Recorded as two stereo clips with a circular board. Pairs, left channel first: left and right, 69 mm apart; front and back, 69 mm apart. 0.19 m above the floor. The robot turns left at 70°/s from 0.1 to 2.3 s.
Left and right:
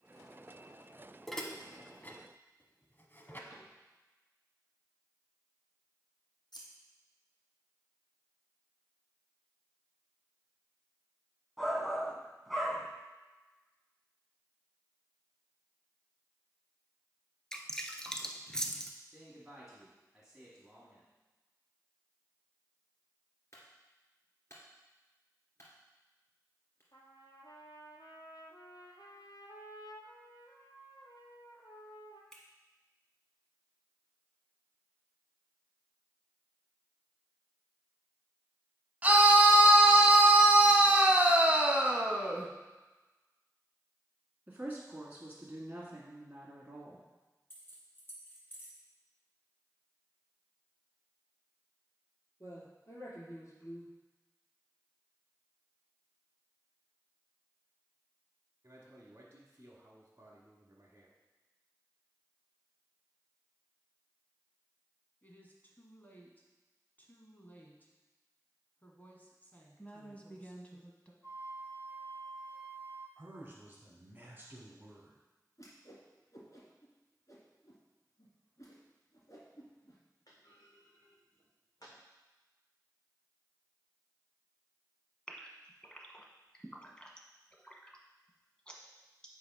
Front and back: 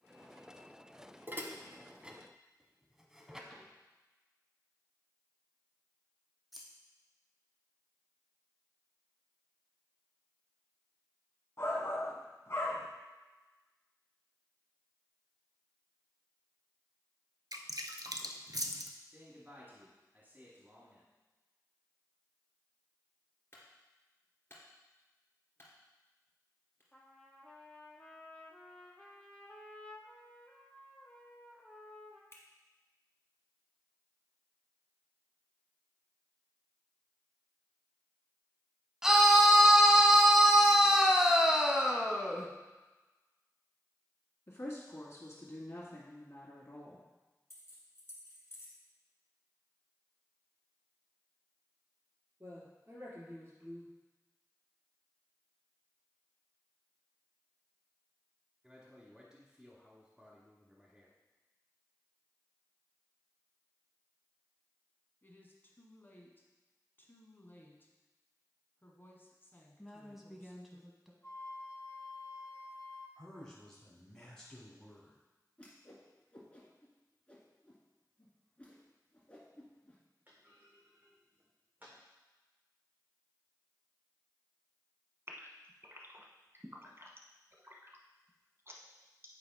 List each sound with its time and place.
1.3 s dishes clattering: 175° left, 0.8 m; by 3.4 s 105° left, 0.8 m
3.5 s a cupboard door: 70° left, 2.0 m
6.5 s scissors: 90° left, 1.3 m
11.6 s a shout: 5° left, 1.3 m
17.5 s dripping: 170° left, 0.6 m
19.1 s a man speaking: 155° right, 1.4 m
23.5 s a clunk: 45° left, 2 m
26.9 s a trumpet: 75° left, 1.1 m
32.3 s a finger snap: 15° left, 1.1 m
39.0 s a scream: 110° right, 1.0 m
44.5 s a woman speaking: 30° right, 1.9 m
47.5 s keys jangling: 40° left, 1.6 m
52.4 s a woman speaking: 125° left, 3 m
58.6 s a man speaking: 105° right, 1.2 m
65.2 s a woman speaking: 40° left, 1.3 m
69.8 s a woman speaking: 95° left, 1.0 m
71.2 s a flute: 40° left, 1.9 m
73.2 s a man speaking: 70° right, 1.7 m
75.6 s a whoosh: 70° left, 1.9 m
80.3 s a clunk: 115° left, 2.5 m
85.3 s a gasp: 160° left, 1.0 m